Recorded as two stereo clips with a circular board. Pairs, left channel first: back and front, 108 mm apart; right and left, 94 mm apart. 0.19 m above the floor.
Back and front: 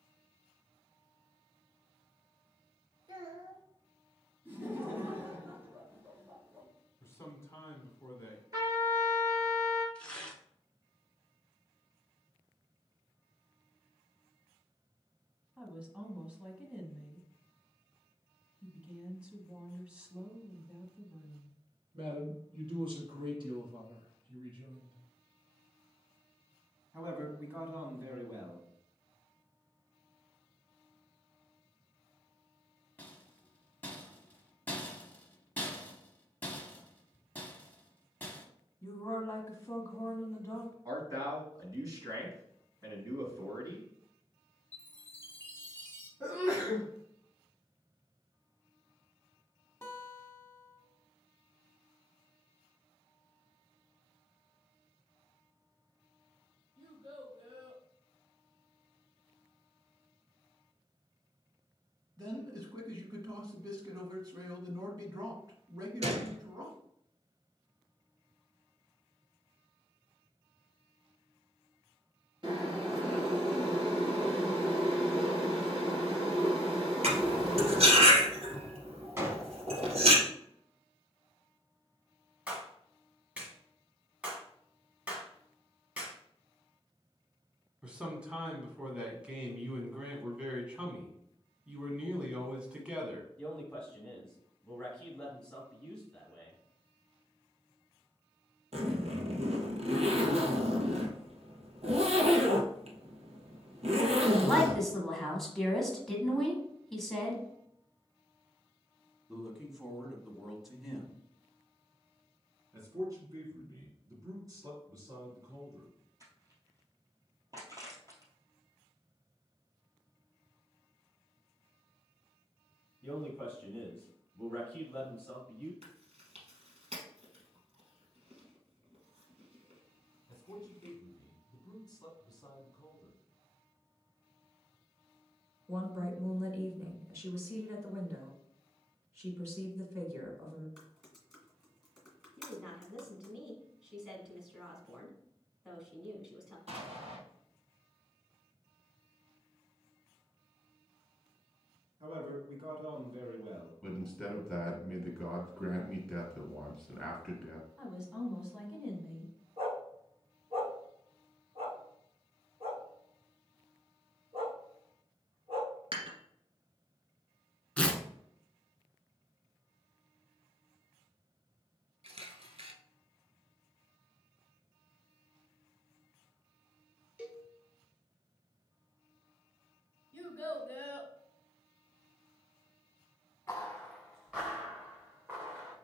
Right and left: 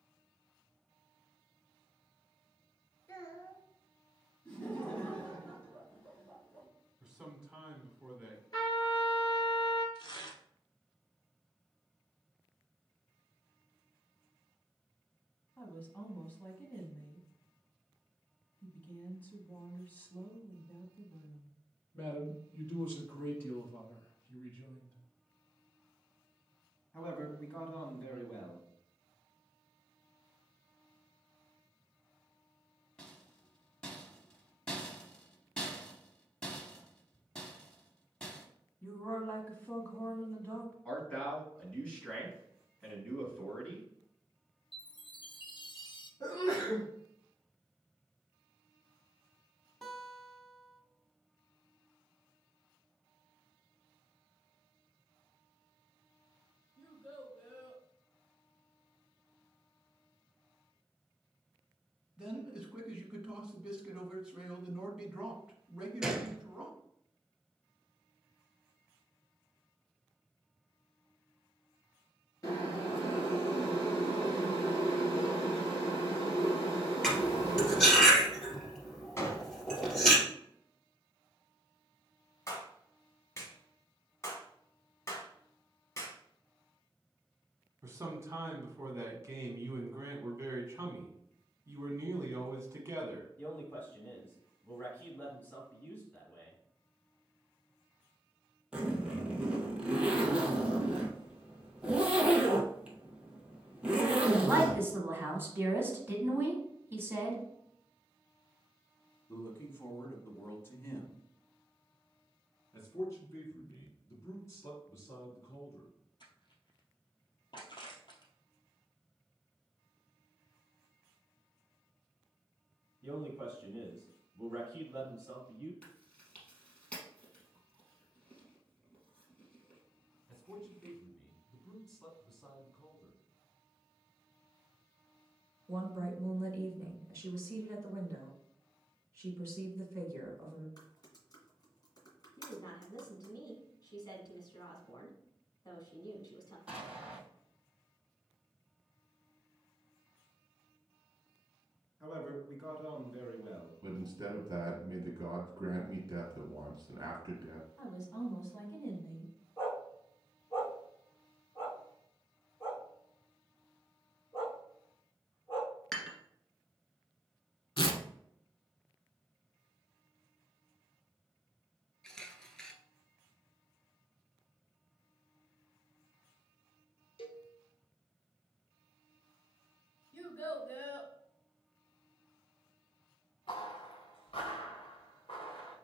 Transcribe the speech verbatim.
For some time before they I was almost like an inmate. He began to wander slowly about the room. Madam, you do us a great deal of honor, he rejoined. However, we got on very well. You roar like a foghorn in the dump. Art thou a new strength and a new authority? Then, as quick as you could toss a biscuit over its rail, the Nordby dropped, regularly dropped. For some time before that game, you and Grant were very chummy. You were nearly always together. The only question is, will Rakib let himself be used that way? We liked this little house, dearest, didn't we? He said. The looking forward of the world to him. As fortune favored me, the brute slept beside the cauldron. The only question is, will Rakib let himself be used? As fortune favored me, the brute slept beside the cauldron. One bright moonlit evening, as she was seated at the window, she perceived the figure of a... You would not have listened to me, she said to Mister Osborne, though she knew she was tough. However, we got on very well. But instead of that, may the gods grant me death at once, and after death... I was almost like an inmate. You go, girl.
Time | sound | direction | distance
3.1 | a child speaking | 35° right | 1.4 m
4.5 | laughter | 35° right | 1.5 m
7.0 | a man speaking | 160° left | 1.3 m
8.5 | a trumpet | 50° right | 2 m
9.9 | tearing paper | 100° right | 0.8 m
15.6 | a woman speaking | 60° right | 1.0 m
21.9 | a man speaking | 25° right | 2 m
26.9 | a man speaking | 40° right | 1.2 m
33.0 | a rattle | 150° right | 1.0 m
38.8 | a woman speaking | 145° right | 1.3 m
40.9 | a man speaking | 20° right | 2.0 m
44.7 | a chime | 110° right | 0.9 m
46.2 | a sneeze | 70° right | 1.4 m
49.8 | a guitar | 170° right | 1.0 m
56.8 | a child speaking | 30° right | 1.6 m
62.2 | a man speaking | 15° left | 1.3 m
66.0 | a gunshot | 10° left | 0.5 m
72.4 | boiling | 40° right | 2.5 m
77.0 | cutlery clinking | 10° right | 2 m
79.2 | a gunshot | 50° right | 1.0 m
82.5 | a clap | 70° right | 1.5 m
87.8 | a man speaking | 70° left | 1.1 m
93.4 | a man speaking | 115° right | 1.7 m
98.7 | a zipper | 15° left | 1.1 m
104.3 | a woman speaking | 100° left | 1.3 m
109.3 | a woman speaking | 85° right | 1.0 m
112.7 | a man speaking | 40° right | 2 m
116.2 | crushing | 55° right | 1.6 m
123.0 | a man speaking | 115° left | 1.7 m
125.8 | chewing | 15° right | 2.5 m
130.3 | a man speaking | 175° right | 1.3 m
135.7 | a woman speaking | 50° left | 1.7 m
140.8 | typing on a keyboard | 85° right | 2 m
142.4 | a woman speaking | 85° right | 1.6 m
146.7 | an explosion | 10° left | 1.9 m
152.0 | a man speaking | 5° left | 1.8 m
153.8 | a man speaking | 85° left | 1.4 m
157.8 | a woman speaking | 75° right | 1.8 m
159.6 | a dog barking | 25° right | 2.5 m
165.9 | dishes clattering | 5° right | 1.6 m
167.8 | tearing paper | 100° right | 0.6 m
172.0 | a camera shutter | 5° right | 0.7 m
177.2 | a cowbell | 75° right | 1.2 m
180.1 | a child speaking | 130° right | 1.2 m
183.5 | footsteps | 110° right | 1.0 m